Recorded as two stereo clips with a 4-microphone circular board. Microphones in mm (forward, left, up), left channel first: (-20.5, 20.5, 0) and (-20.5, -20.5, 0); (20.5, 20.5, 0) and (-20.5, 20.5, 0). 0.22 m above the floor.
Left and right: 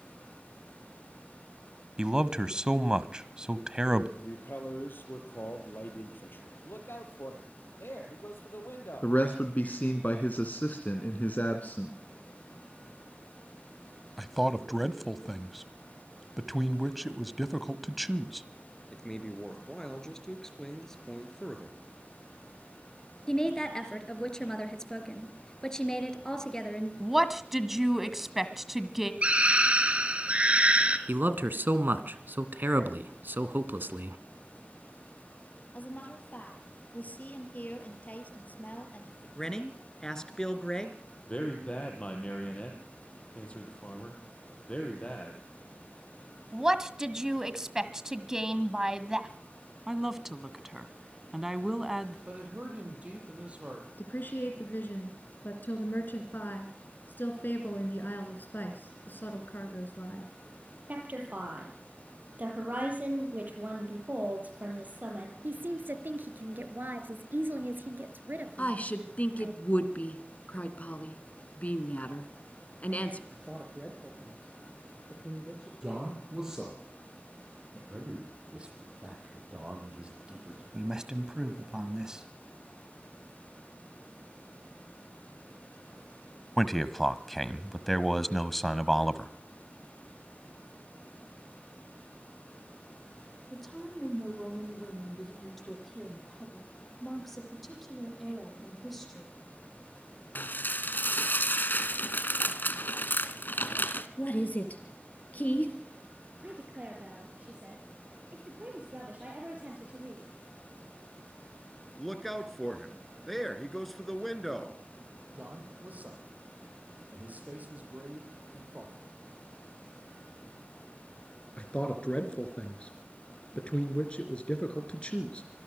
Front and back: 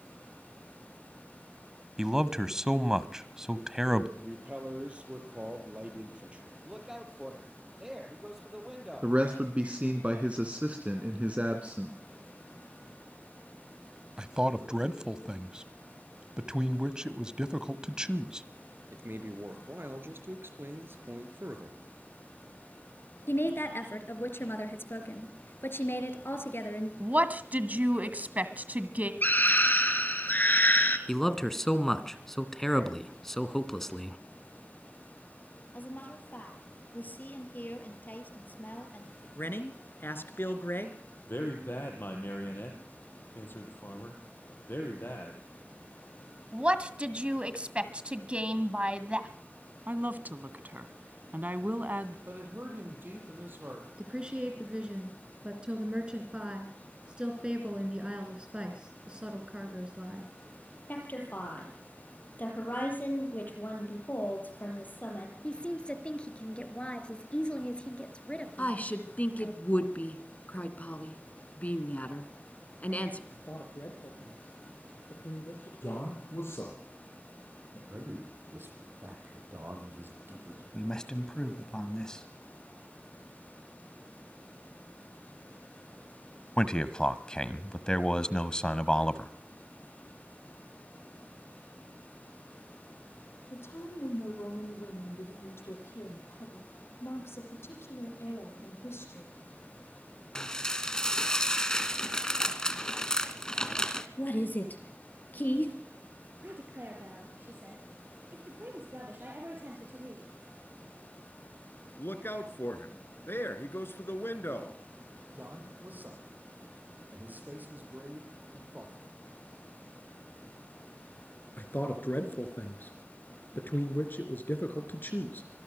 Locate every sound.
2.0 s a man speaking: 125° right, 1.1 m
4.2 s a man speaking: 125° left, 5 m
6.6 s a man speaking: 105° left, 5.5 m
9.0 s a man speaking: 130° left, 2 m
14.2 s a man speaking: straight behind, 1.2 m
18.9 s a man speaking: 165° left, 3.5 m
23.3 s a woman speaking: 20° left, 4 m
27.0 s a woman speaking: 170° right, 1.4 m
29.2 s a scream: 35° right, 3 m
31.1 s a man speaking: 80° right, 2 m
35.7 s a woman speaking: 45° left, 5 m
39.4 s a man speaking: 20° left, 3 m
41.3 s a man speaking: 30° left, 6.5 m
46.5 s a woman speaking: 155° right, 1.8 m
49.9 s a woman speaking: 170° right, 1.6 m
52.3 s a man speaking: 145° right, 7 m
54.0 s a woman speaking: 115° left, 3 m
60.9 s a woman speaking: 40° right, 7.5 m
65.4 s a woman speaking: 60° right, 3.5 m
68.6 s a woman speaking: 45° left, 3 m
73.3 s a man speaking: straight ahead, 4.5 m
75.8 s a man speaking: 10° right, 7.5 m
77.9 s a man speaking: 150° right, 10 m
80.7 s a man speaking: 45° right, 1.6 m
86.6 s a man speaking: 15° left, 1.2 m
93.5 s a woman speaking: straight ahead, 9.5 m
100.3 s dishes clattering: 70° left, 1.5 m
104.2 s a woman speaking: 45° left, 4.5 m
106.4 s a woman speaking: 145° right, 4.5 m
112.0 s a man speaking: 5° left, 3 m
115.3 s a man speaking: 135° right, 8.5 m
121.6 s a man speaking: 30° left, 3 m